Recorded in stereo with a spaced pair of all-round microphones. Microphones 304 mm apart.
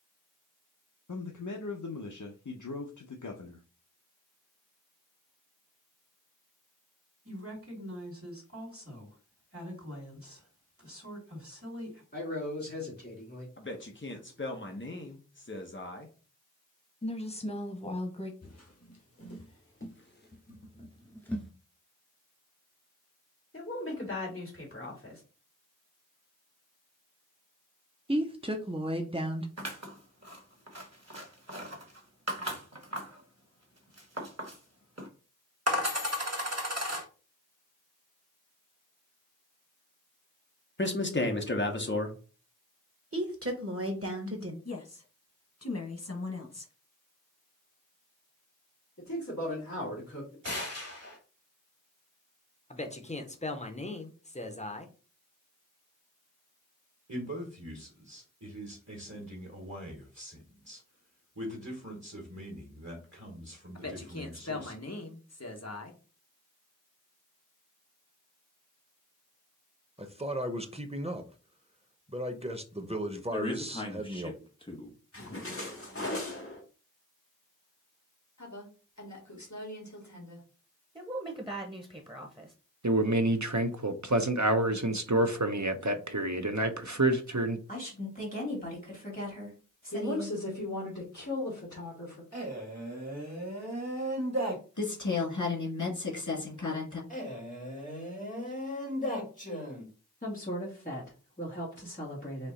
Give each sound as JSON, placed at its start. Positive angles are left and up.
{"t": 1.1, "sound": "a man speaking", "side_deg": 75, "distance_m": 0.6}
{"t": 7.2, "sound": "a woman speaking", "side_deg": -50, "distance_m": 2.0}
{"t": 12.1, "sound": "a man speaking", "side_deg": 30, "distance_m": 3.0}
{"t": 13.6, "sound": "a man speaking", "side_deg": 40, "distance_m": 0.8}
{"t": 17.0, "sound": "a woman speaking", "side_deg": 20, "distance_m": 0.9}
{"t": 18.4, "sound": "footsteps", "side_deg": 60, "distance_m": 1.9}
{"t": 23.5, "sound": "a woman speaking", "side_deg": 45, "distance_m": 2.5}
{"t": 28.1, "sound": "a woman speaking", "side_deg": -20, "distance_m": 0.6}
{"t": 29.6, "sound": "scissors", "side_deg": -55, "distance_m": 0.9}
{"t": 35.7, "sound": "a dropped coin", "side_deg": -55, "distance_m": 1.1}
{"t": 40.8, "sound": "a man speaking", "side_deg": 40, "distance_m": 0.9}
{"t": 43.1, "sound": "a woman speaking", "side_deg": -45, "distance_m": 1.1}
{"t": 44.6, "sound": "a woman speaking", "side_deg": 55, "distance_m": 1.2}
{"t": 49.0, "sound": "a man speaking", "side_deg": 55, "distance_m": 2.5}
{"t": 50.5, "sound": "a gunshot", "side_deg": 50, "distance_m": 1.4}
{"t": 52.7, "sound": "a man speaking", "side_deg": 20, "distance_m": 0.7}
{"t": 57.1, "sound": "a man speaking", "side_deg": -55, "distance_m": 1.4}
{"t": 63.8, "sound": "a man speaking", "side_deg": 55, "distance_m": 1.0}
{"t": 70.0, "sound": "a man speaking", "side_deg": -20, "distance_m": 0.6}
{"t": 73.3, "sound": "a man speaking", "side_deg": 15, "distance_m": 1.1}
{"t": 75.1, "sound": "a splash", "side_deg": 45, "distance_m": 1.1}
{"t": 78.4, "sound": "a woman speaking", "side_deg": 65, "distance_m": 1.9}
{"t": 81.0, "sound": "a woman speaking", "side_deg": -15, "distance_m": 0.8}
{"t": 82.8, "sound": "a man speaking", "side_deg": -65, "distance_m": 0.6}
{"t": 87.7, "sound": "a woman speaking", "side_deg": 30, "distance_m": 2.5}
{"t": 89.9, "sound": "a woman speaking", "side_deg": 65, "distance_m": 1.9}
{"t": 92.3, "sound": "a man speaking", "side_deg": -55, "distance_m": 1.8}
{"t": 94.8, "sound": "a woman speaking", "side_deg": 70, "distance_m": 2.0}
{"t": 97.1, "sound": "a man speaking", "side_deg": 25, "distance_m": 2.5}
{"t": 100.2, "sound": "a woman speaking", "side_deg": 25, "distance_m": 2.0}